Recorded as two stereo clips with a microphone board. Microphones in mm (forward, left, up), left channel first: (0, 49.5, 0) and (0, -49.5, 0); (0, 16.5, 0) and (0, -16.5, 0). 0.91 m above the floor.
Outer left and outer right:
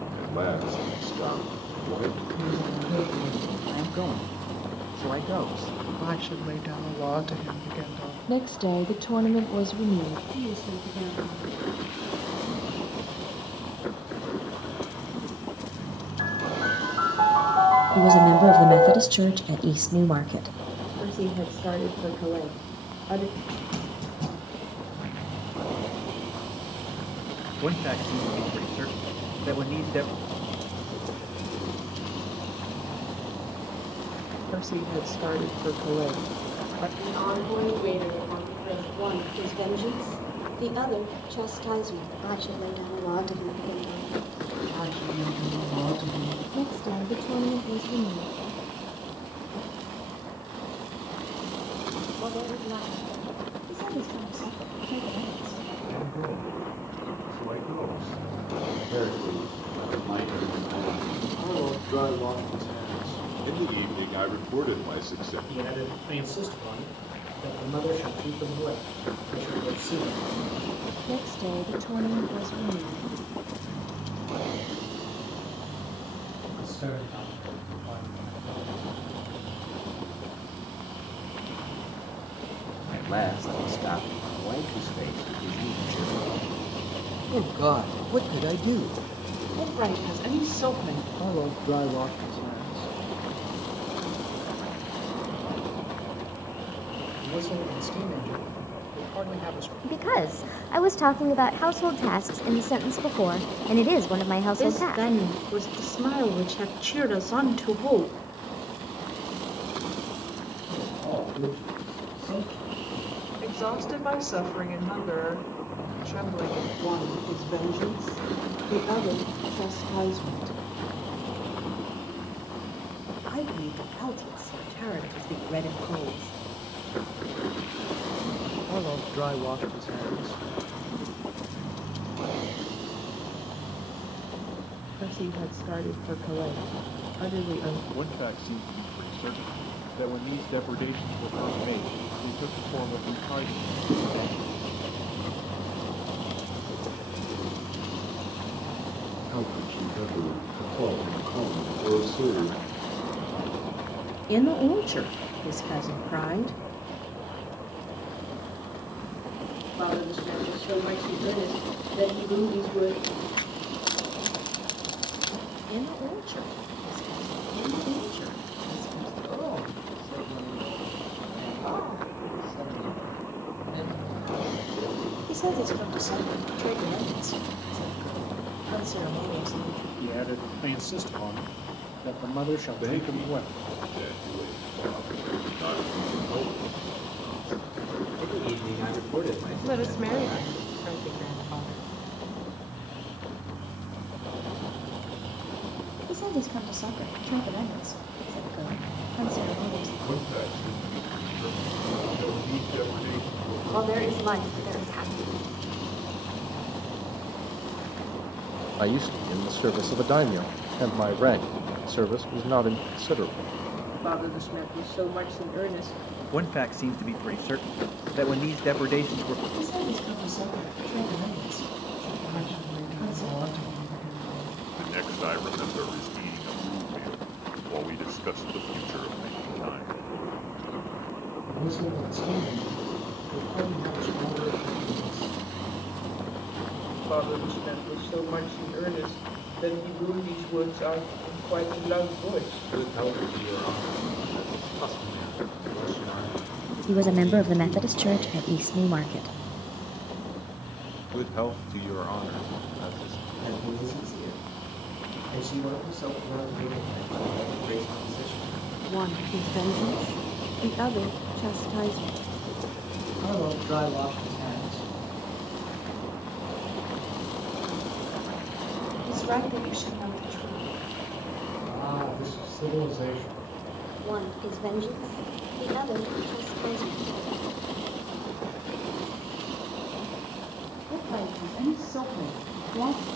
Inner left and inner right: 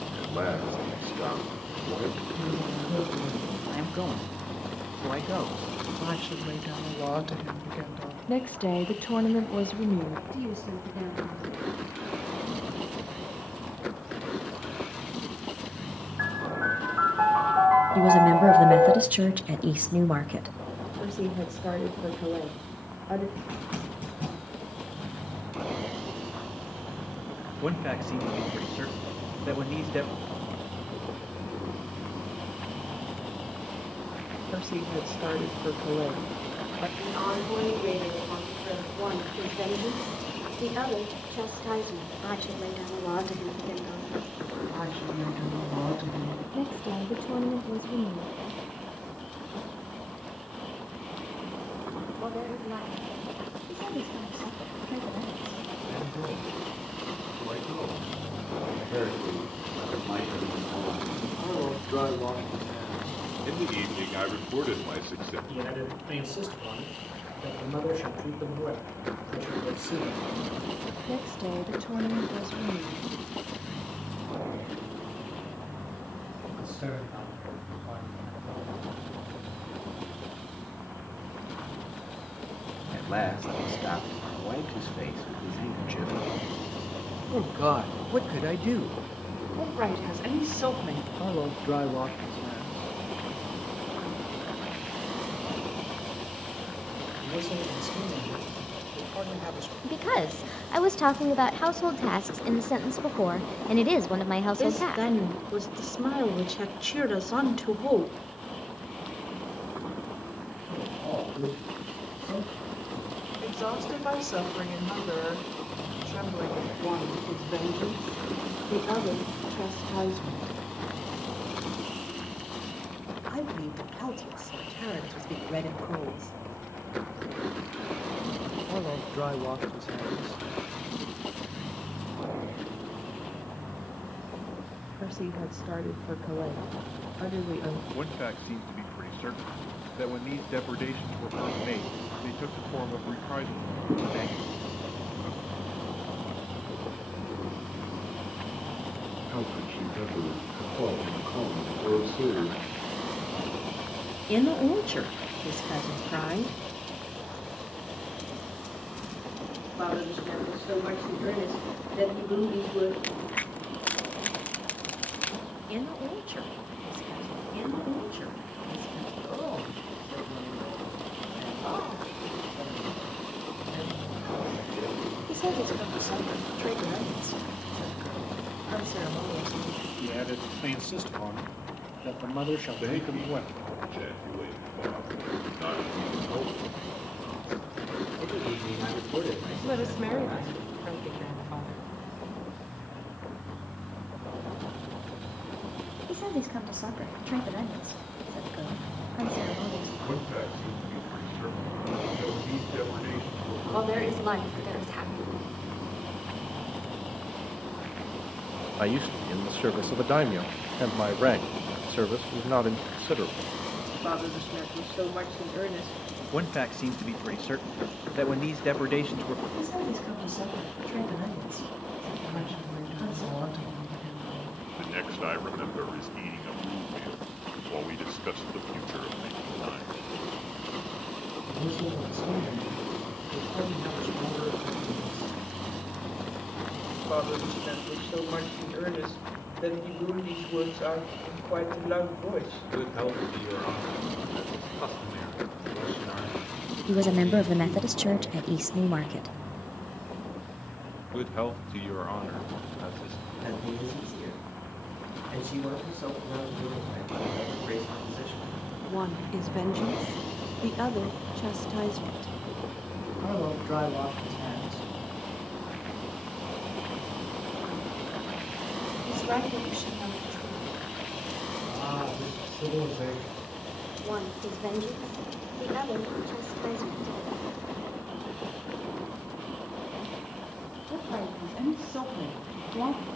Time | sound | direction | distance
0.1 | a man speaking | 70° right (ahead or behind) | 2.5 m
2.4 | a woman speaking | 65° right (ahead or behind) | 6 m
3.7 | a man speaking | 40° right (ahead or behind) | 1.4 m
6.0 | a woman speaking | 5° left (ahead or behind) | 1.3 m
8.3 | a woman speaking | 50° left (ahead or behind) | 0.7 m
10.3 | a woman speaking | 85° right | 6 m
16.2 | a piano | 65° right (ahead or behind) | 3.5 m
17.9 | a woman speaking | 50° right (ahead or behind) | 1.1 m
21.0 | a woman speaking | 15° right (ahead or behind) | 1.6 m
23.4 | a zipper | 55° right (ahead or behind) | 9 m
27.6 | a man speaking | 20° right (ahead or behind) | 1.5 m
34.5 | a woman speaking | 35° right (ahead or behind) | 1.2 m
37.0 | a woman speaking | 70° right (ahead or behind) | 7.5 m
39.0 | a woman speaking | 60° right (ahead or behind) | 3 m
42.2 | a woman speaking | 55° left (ahead or behind) | 1.6 m
44.7 | a woman speaking | 55° right (ahead or behind) | 6.5 m
46.5 | a woman speaking | 45° left (ahead or behind) | 1.1 m
52.2 | a woman speaking | 55° right (ahead or behind) | 2 m
53.7 | a woman speaking | 55° right (ahead or behind) | 2.0 m
55.8 | a man speaking | 35° right (ahead or behind) | 10 m
58.7 | a man speaking | 65° right (ahead or behind) | 3 m
61.4 | a man speaking | 40° left (ahead or behind) | 2.5 m
63.5 | a man speaking | 45° right (ahead or behind) | 1.9 m
65.5 | a man speaking | 25° right (ahead or behind) | 9 m
71.1 | a woman speaking | 35° right (ahead or behind) | 1.3 m
76.5 | a man speaking | 35° right (ahead or behind) | 4 m
82.9 | a man speaking | 35° left (ahead or behind) | 1.9 m
87.3 | a man speaking | 55° right (ahead or behind) | 0.9 m
89.6 | a woman speaking | 65° right (ahead or behind) | 3 m
91.2 | a man speaking | 60° left (ahead or behind) | 0.7 m
97.2 | a man speaking | 20° right (ahead or behind) | 2 m
99.8 | a woman speaking | 25° left (ahead or behind) | 0.5 m
104.6 | a woman speaking | centre (ahead or behind) | 1.3 m
110.7 | a man speaking | 45° right (ahead or behind) | 7.5 m
113.4 | a woman speaking | 5° right (ahead or behind) | 2.5 m
116.8 | a woman speaking | 40° left (ahead or behind) | 3.5 m
123.3 | a woman speaking | 20° left (ahead or behind) | 1.9 m
128.7 | a man speaking | 5° left (ahead or behind) | 0.6 m
135.0 | a woman speaking | 20° right (ahead or behind) | 1.0 m
137.9 | a man speaking | 60° left (ahead or behind) | 0.7 m
143.9 | a thud | 65° right (ahead or behind) | 2.5 m
149.3 | a man speaking | 60° right (ahead or behind) | 4 m
154.3 | a woman speaking | 30° left (ahead or behind) | 0.8 m
159.8 | a woman speaking | 55° right (ahead or behind) | 9.5 m
163.0 | a crack | 50° left (ahead or behind) | 0.5 m
165.7 | a woman speaking | 45° right (ahead or behind) | 1.3 m
167.5 | a woman speaking | 55° right (ahead or behind) | 7 m
169.2 | a woman speaking | 50° right (ahead or behind) | 5.5 m
175.3 | a woman speaking | 80° right | 2.5 m
180.0 | a man speaking | 35° left (ahead or behind) | 1.5 m
182.8 | a man speaking | 55° right (ahead or behind) | 2.5 m
188.2 | a man speaking | 15° right (ahead or behind) | 3 m
189.6 | a woman speaking | centre (ahead or behind) | 1.8 m
196.1 | a woman speaking | 50° right (ahead or behind) | 1.7 m
200.0 | a man speaking | 45° right (ahead or behind) | 5.5 m
203.7 | a woman speaking | 30° right (ahead or behind) | 3 m
208.8 | a man speaking | 45° right (ahead or behind) | 0.5 m
214.0 | a woman speaking | 35° right (ahead or behind) | 1.4 m
216.3 | a man speaking | 25° left (ahead or behind) | 0.6 m
219.6 | a woman speaking | 75° right (ahead or behind) | 8 m
222.2 | a woman speaking | 20° right (ahead or behind) | 5.5 m
224.8 | a man speaking | 30° right (ahead or behind) | 0.7 m
231.5 | a man speaking | 70° right (ahead or behind) | 8 m
237.1 | a woman speaking | 25° left (ahead or behind) | 4 m
242.7 | a man speaking | 45° left (ahead or behind) | 3 m
246.9 | a woman speaking | 15° right (ahead or behind) | 0.7 m
251.1 | a man speaking | 35° left (ahead or behind) | 0.9 m
253.4 | a man speaking | 65° right (ahead or behind) | 7 m
258.9 | a woman speaking | 20° left (ahead or behind) | 1.1 m
263.2 | a man speaking | 5° right (ahead or behind) | 5.5 m
269.1 | a woman speaking | 50° right (ahead or behind) | 4.5 m
271.7 | a man speaking | 75° right (ahead or behind) | 9.5 m
274.0 | a woman speaking | 65° right (ahead or behind) | 3 m
280.9 | a woman speaking | 35° right (ahead or behind) | 2.5 m